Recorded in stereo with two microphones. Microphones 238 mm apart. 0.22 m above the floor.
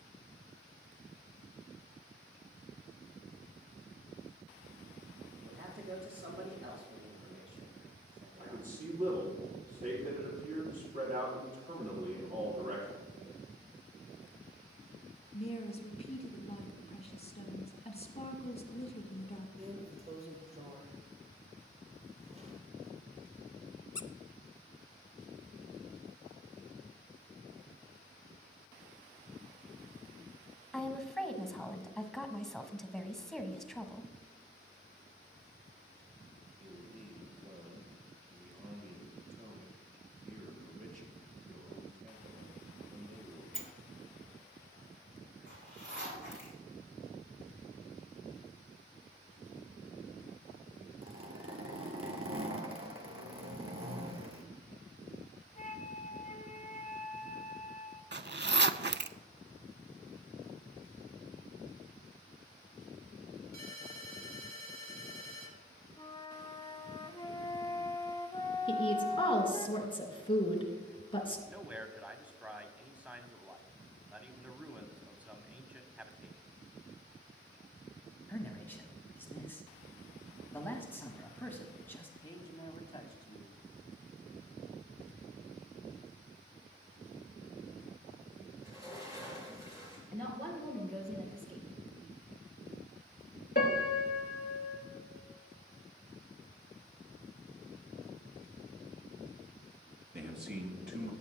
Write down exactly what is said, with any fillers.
You have to go to somebody else for information. Plants see little, state that it appeared spread out interminably in all directions. Mirrors repeatedly light the precious stones, and sparkles glittered in the dark. Then closing the jar. I am afraid, Miss Holland, I've got myself into very serious trouble. It eats all sorts of food, but nowhere could I descry any signs of life, not even the ruins of some ancient habitation. Her narration is this. The last summer, a person with just page never touched you. And not one woman goes in at this gate. Seen two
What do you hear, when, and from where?
5.4 s a man speaking: 55° right (ahead or behind), 6.5 m
8.4 s a man speaking: 35° right (ahead or behind), 6.5 m
15.3 s a woman speaking: 25° left (ahead or behind), 2.0 m
19.6 s a drawer: 25° right (ahead or behind), 2 m
23.9 s a squeak: 85° left, 0.5 m
30.7 s a woman speaking: centre (ahead or behind), 1.2 m
36.6 s a man speaking: 35° right (ahead or behind), 4.5 m
43.5 s a sliding door: 55° right (ahead or behind), 1.0 m
45.5 s a zipper: 85° right, 6 m
51.0 s a zipper: 70° right (ahead or behind), 2 m
55.5 s a flute: 30° left (ahead or behind), 1.2 m
58.1 s a zipper: 45° right (ahead or behind), 0.5 m
63.5 s a ringtone: 40° left (ahead or behind), 2.5 m
66.0 s a flute: 15° left (ahead or behind), 0.8 m
68.7 s a woman speaking: 20° left (ahead or behind), 2.5 m
71.5 s a man speaking: 5° right (ahead or behind), 1.1 m
78.3 s a man speaking: 10° left (ahead or behind), 1.4 m
82.2 s a man speaking: 20° left (ahead or behind), 1.5 m
88.6 s a sliding door: 15° right (ahead or behind), 5 m
90.1 s a woman speaking: 40° right (ahead or behind), 4 m
93.5 s a piano: 40° left (ahead or behind), 2.5 m
100.1 s a man speaking: 45° right (ahead or behind), 2.5 m